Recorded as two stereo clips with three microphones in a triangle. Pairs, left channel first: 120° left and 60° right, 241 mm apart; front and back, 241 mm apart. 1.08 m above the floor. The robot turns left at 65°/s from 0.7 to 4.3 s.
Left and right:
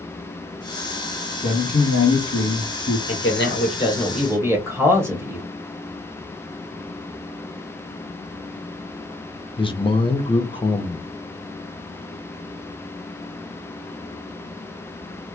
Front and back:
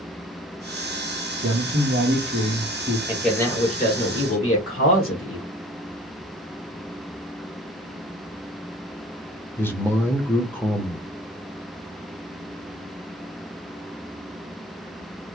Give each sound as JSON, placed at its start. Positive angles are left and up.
{"t": 1.4, "sound": "a man speaking", "azimuth_deg": 180, "distance_m": 1.6}
{"t": 3.1, "sound": "a man speaking", "azimuth_deg": 100, "distance_m": 1.5}
{"t": 9.6, "sound": "a man speaking", "azimuth_deg": 70, "distance_m": 0.7}